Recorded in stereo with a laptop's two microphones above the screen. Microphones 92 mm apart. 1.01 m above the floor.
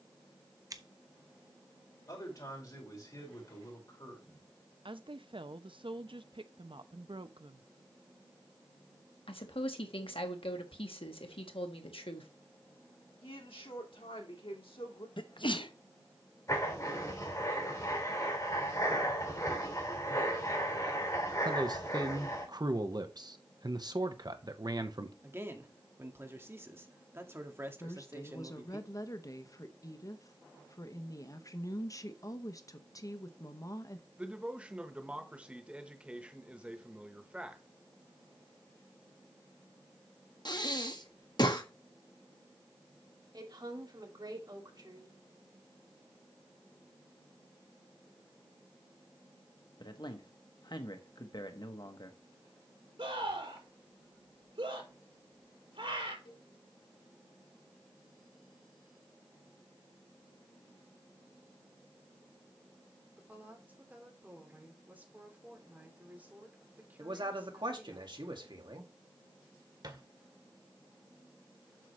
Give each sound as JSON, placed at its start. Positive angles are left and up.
{"t": 0.7, "sound": "scissors", "side_deg": -40, "distance_m": 0.5}
{"t": 2.1, "sound": "a man speaking", "side_deg": 40, "distance_m": 5.0}
{"t": 4.8, "sound": "a woman speaking", "side_deg": -65, "distance_m": 0.7}
{"t": 9.3, "sound": "a woman speaking", "side_deg": 80, "distance_m": 1.4}
{"t": 13.2, "sound": "a woman speaking", "side_deg": 75, "distance_m": 2.0}
{"t": 15.2, "sound": "a sneeze", "side_deg": 65, "distance_m": 0.8}
{"t": 16.5, "sound": "writing", "side_deg": 35, "distance_m": 3.0}
{"t": 21.4, "sound": "a man speaking", "side_deg": -50, "distance_m": 1.1}
{"t": 25.2, "sound": "a man speaking", "side_deg": -30, "distance_m": 1.8}
{"t": 27.8, "sound": "a woman speaking", "side_deg": 40, "distance_m": 0.7}
{"t": 34.2, "sound": "a man speaking", "side_deg": -10, "distance_m": 1.1}
{"t": 40.5, "sound": "breathing", "side_deg": 50, "distance_m": 1.4}
{"t": 43.3, "sound": "a woman speaking", "side_deg": -50, "distance_m": 2.5}
{"t": 49.8, "sound": "a man speaking", "side_deg": 55, "distance_m": 1.1}
{"t": 53.0, "sound": "a scream", "side_deg": -80, "distance_m": 3.5}
{"t": 56.2, "sound": "a cowbell", "side_deg": 80, "distance_m": 2.5}
{"t": 63.2, "sound": "a woman speaking", "side_deg": -20, "distance_m": 2.5}
{"t": 67.0, "sound": "a man speaking", "side_deg": -55, "distance_m": 1.9}
{"t": 69.8, "sound": "a thud", "side_deg": -50, "distance_m": 1.7}